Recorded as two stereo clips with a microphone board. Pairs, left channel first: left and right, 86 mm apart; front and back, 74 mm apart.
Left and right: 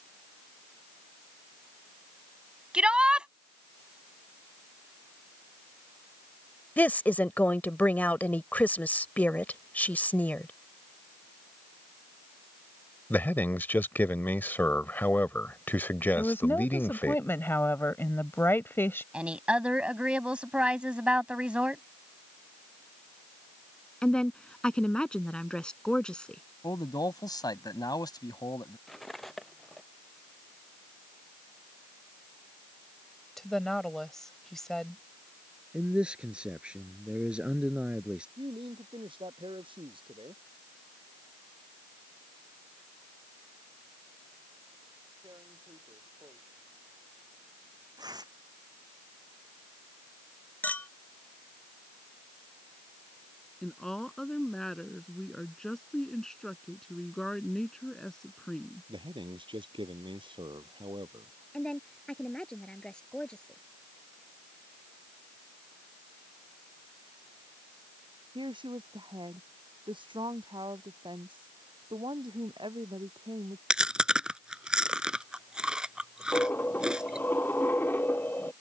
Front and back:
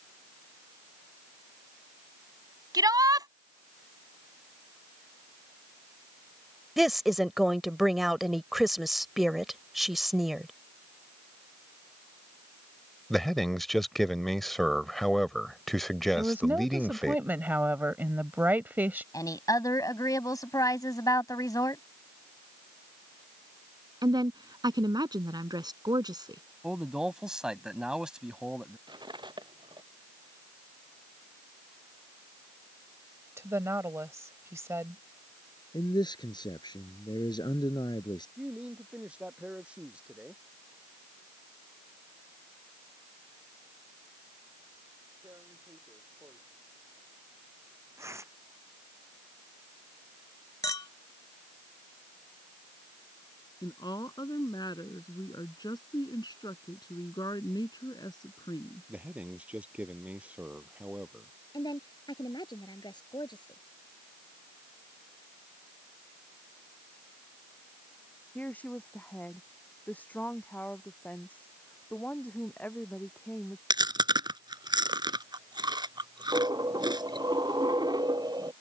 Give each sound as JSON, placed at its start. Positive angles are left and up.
{"t": 2.7, "sound": "a shout", "azimuth_deg": -165}
{"t": 6.8, "sound": "a woman speaking", "azimuth_deg": 95}
{"t": 13.1, "sound": "a man speaking", "azimuth_deg": 80}
{"t": 16.2, "sound": "a woman speaking", "azimuth_deg": 135}
{"t": 19.1, "sound": "a woman speaking", "azimuth_deg": -15}
{"t": 24.0, "sound": "a woman speaking", "azimuth_deg": 170}
{"t": 26.6, "sound": "a man speaking", "azimuth_deg": 100}
{"t": 28.9, "sound": "cutlery clinking", "azimuth_deg": 180}
{"t": 33.4, "sound": "a woman speaking", "azimuth_deg": 175}
{"t": 35.7, "sound": "a man speaking", "azimuth_deg": -10}
{"t": 38.4, "sound": "a man speaking", "azimuth_deg": -105}
{"t": 45.2, "sound": "tearing paper", "azimuth_deg": -130}
{"t": 50.6, "sound": "a clink", "azimuth_deg": 20}
{"t": 53.6, "sound": "a woman speaking", "azimuth_deg": 5}
{"t": 58.9, "sound": "a man speaking", "azimuth_deg": -110}
{"t": 61.5, "sound": "a woman speaking", "azimuth_deg": 10}
{"t": 68.3, "sound": "a woman speaking", "azimuth_deg": -70}
{"t": 73.7, "sound": "chewing", "azimuth_deg": -170}
{"t": 76.3, "sound": "a dropped coin", "azimuth_deg": 155}